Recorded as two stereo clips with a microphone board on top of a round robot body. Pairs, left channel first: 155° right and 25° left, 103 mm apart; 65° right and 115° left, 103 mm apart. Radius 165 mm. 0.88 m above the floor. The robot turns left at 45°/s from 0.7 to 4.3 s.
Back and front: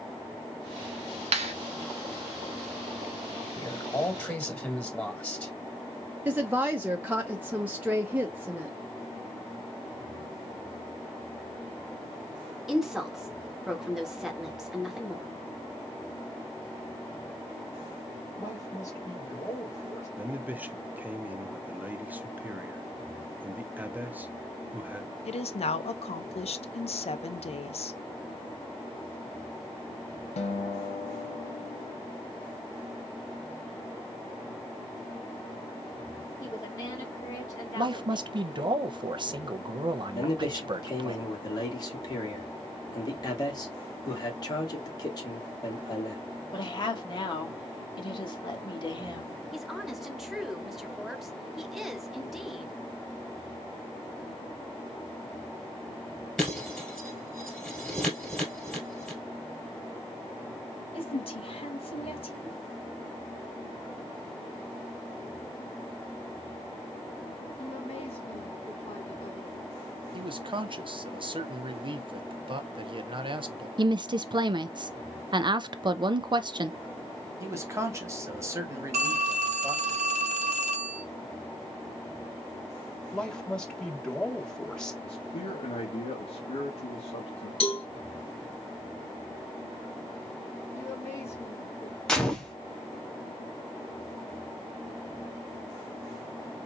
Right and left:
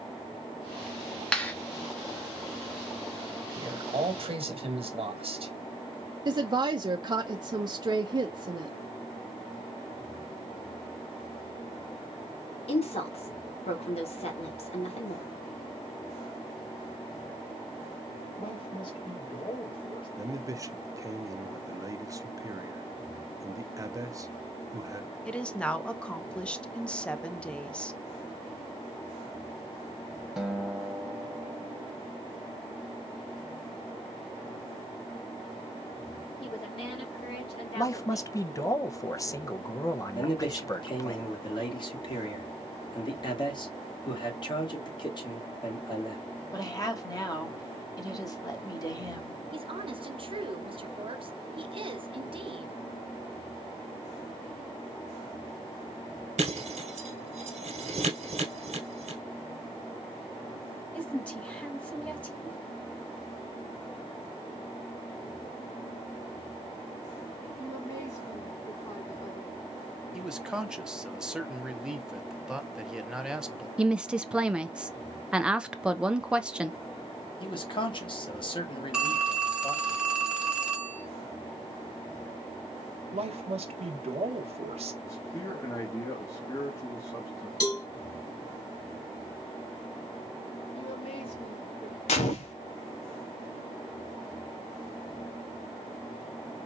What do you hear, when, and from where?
1.3 s a clap: 15° left, 1.3 m; by 1.5 s 5° left, 1.3 m
3.5 s a man speaking: 155° left, 1.4 m; by 5.5 s 125° left, 1.4 m
6.2 s a woman speaking: 90° left, 0.8 m
12.7 s a woman speaking: 65° right, 1.5 m
18.4 s a man speaking: 100° right, 1.8 m
20.2 s a man speaking: 85° left, 0.9 m
25.2 s a woman speaking: 145° right, 0.7 m
30.4 s a guitar: 160° right, 0.7 m
36.4 s a woman speaking: 100° right, 2 m
37.8 s a man speaking: 15° right, 0.7 m
40.1 s a man speaking: 110° right, 2 m
46.5 s a woman speaking: 115° right, 1.8 m
49.5 s a woman speaking: 110° left, 1.3 m
56.4 s breaking glass: 120° left, 1.5 m
60.9 s a woman speaking: 140° right, 1.9 m
67.6 s a woman speaking: 130° right, 2.5 m
70.1 s a man speaking: 30° left, 1.0 m
73.8 s a woman speaking: 35° left, 0.6 m
77.4 s a man speaking: 35° right, 1.5 m
78.9 s a phone ringing: 30° left, 0.6 m
83.1 s a man speaking: 120° left, 1.0 m
85.0 s a man speaking: 130° right, 1.1 m
87.6 s a cowbell: 120° right, 2.5 m
90.7 s a woman speaking: 95° right, 2.5 m
92.1 s a gunshot: 75° right, 0.8 m